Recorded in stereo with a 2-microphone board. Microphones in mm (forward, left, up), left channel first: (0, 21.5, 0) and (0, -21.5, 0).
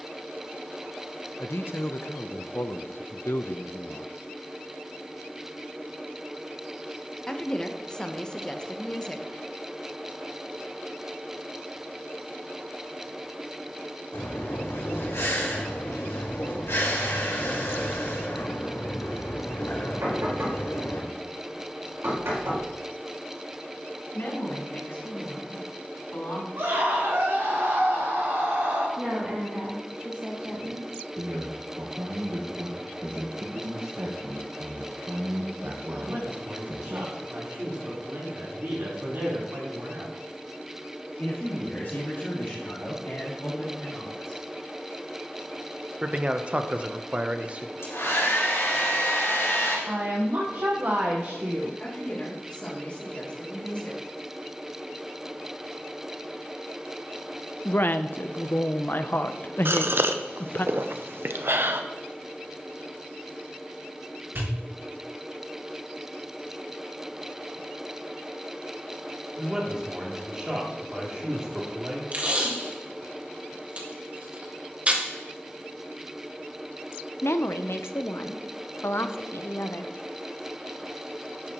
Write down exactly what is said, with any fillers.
A detailed account will follow of the building of the wall. After dinner, somebody suggested music. Memory explored. Block. No, Annabelle, she said gently. Yes, behind this work is a hidden section of the tiny apparatus. I went to twenty-six shops to buy shoes for Belinda and Vita for their that might be worn out. In a few years, he returned to Chicago and opened an office. Ripping out a tuck doesn't require any super. I am much obliged to you. After dinner, somebody suggested music. Granted with all my heart. I hate We went this morning to the shops to buy shoes for Belinda. Memory makes the one, philosophy the other.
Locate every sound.
1.4 s a man speaking: 65° left (ahead or behind), 0.7 m
7.3 s a woman speaking: 20° left (ahead or behind), 0.9 m
14.1 s breathing: 75° left (ahead or behind), 2.5 m
20.0 s knocking: 90° right, 4.5 m
24.1 s a woman speaking: 70° left (ahead or behind), 4.5 m
26.6 s a scream: 85° right, 5.5 m
29.0 s a woman speaking: 35° right (ahead or behind), 2.5 m
31.2 s a man speaking: 55° right (ahead or behind), 1.5 m
36.0 s a man speaking: 55° right (ahead or behind), 4 m
41.2 s a man speaking: 55° left (ahead or behind), 2.5 m
46.0 s a man speaking: 25° right (ahead or behind), 0.8 m
47.8 s a hair dryer: 80° left, 3.5 m
49.9 s a woman speaking: 45° right (ahead or behind), 1.2 m
51.8 s a woman speaking: 25° left (ahead or behind), 3 m
57.6 s a woman speaking: 50° left (ahead or behind), 0.7 m
59.6 s a gasp: 65° right (ahead or behind), 0.6 m
64.3 s a pop: 50° right (ahead or behind), 5 m
69.4 s a man speaking: 20° right (ahead or behind), 3 m
72.1 s tape being pulled: 30° right (ahead or behind), 1.8 m
77.2 s a woman speaking: 70° left (ahead or behind), 0.7 m